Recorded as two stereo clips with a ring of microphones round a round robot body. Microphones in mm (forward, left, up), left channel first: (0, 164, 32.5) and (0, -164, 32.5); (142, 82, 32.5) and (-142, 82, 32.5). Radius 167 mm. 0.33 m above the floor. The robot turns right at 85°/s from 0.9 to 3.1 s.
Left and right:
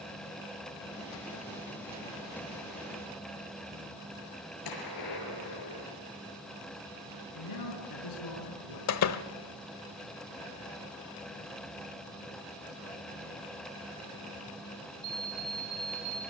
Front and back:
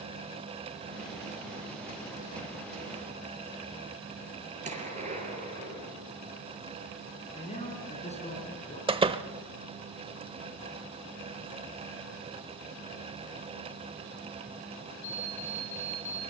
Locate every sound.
4.7 s a gunshot: 115° left, 5.5 m
7.3 s a man speaking: 65° left, 4 m
8.9 s a door slam: 110° left, 0.9 m
15.0 s an alarm clock: 55° right, 4 m